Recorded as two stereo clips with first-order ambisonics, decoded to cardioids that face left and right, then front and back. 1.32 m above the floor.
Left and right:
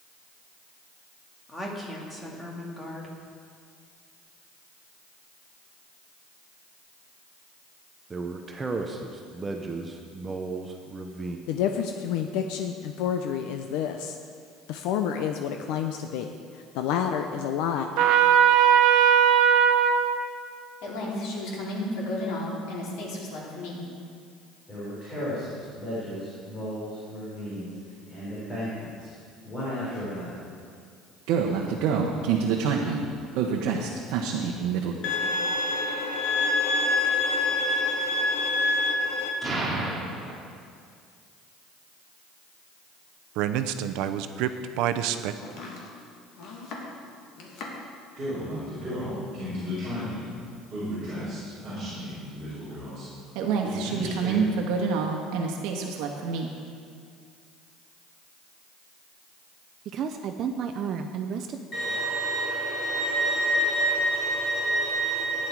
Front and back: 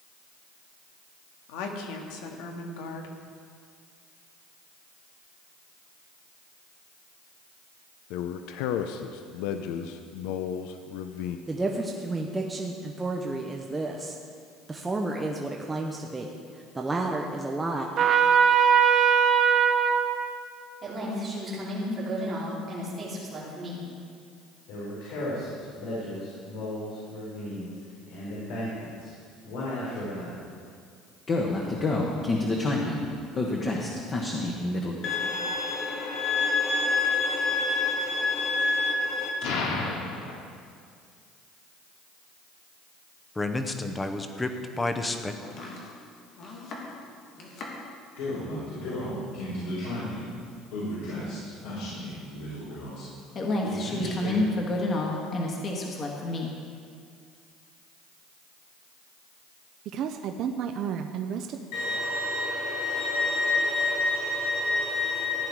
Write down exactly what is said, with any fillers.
I can't, said Ermengarde. There were terraces, ledges, knolls, ravines. The difference between fiction and forgery is this. The former is what it claims to be. The latter is a lie. At length she was coming for good and all, and a space was left for me. There were terraces, ledges, knolls, ravines, and embankments, one after another. Girl after girl came to the tribune, overdressed, fascinating middle. For an instant I was gripped by despair. Girl after girl came to the tribune, overdressed, fascinating little girls. At length she was coming for good and all, and a space was left for me. Because I bent my arm and rested...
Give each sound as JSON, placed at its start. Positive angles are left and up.
{"t": 1.5, "sound": "a woman speaking", "azimuth_deg": 10, "distance_m": 1.9}
{"t": 8.1, "sound": "a man speaking", "azimuth_deg": -15, "distance_m": 0.7}
{"t": 11.5, "sound": "a woman speaking", "azimuth_deg": 100, "distance_m": 0.7}
{"t": 18.0, "sound": "a trumpet", "azimuth_deg": -120, "distance_m": 1.1}
{"t": 20.8, "sound": "a woman speaking", "azimuth_deg": 110, "distance_m": 4.0}
{"t": 24.7, "sound": "a man speaking", "azimuth_deg": 20, "distance_m": 4.0}
{"t": 31.3, "sound": "a man speaking", "azimuth_deg": -65, "distance_m": 1.1}
{"t": 35.0, "sound": "a violin", "azimuth_deg": 55, "distance_m": 1.2}
{"t": 39.4, "sound": "an explosion", "azimuth_deg": -10, "distance_m": 2.0}
{"t": 43.4, "sound": "a man speaking", "azimuth_deg": -80, "distance_m": 0.7}
{"t": 45.4, "sound": "chopping", "azimuth_deg": 50, "distance_m": 2.0}
{"t": 48.2, "sound": "a man speaking", "azimuth_deg": -10, "distance_m": 5.5}
{"t": 53.4, "sound": "a woman speaking", "azimuth_deg": -65, "distance_m": 1.4}
{"t": 59.9, "sound": "a woman speaking", "azimuth_deg": -135, "distance_m": 0.6}
{"t": 61.7, "sound": "a violin", "azimuth_deg": 20, "distance_m": 4.5}